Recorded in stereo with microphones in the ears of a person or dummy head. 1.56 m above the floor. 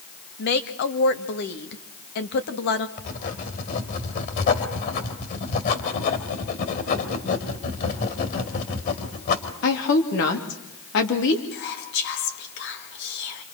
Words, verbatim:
Make a wart bleed and put the blood on. I hope not. I believe you have just begun here.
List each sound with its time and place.
0.4 s a woman speaking: 65° left (ahead or behind), 1.9 m
3.0 s writing: 55° left (ahead or behind), 3 m
9.6 s a woman speaking: 70° left (ahead or behind), 3 m
11.5 s whispering: 70° left (ahead or behind), 2 m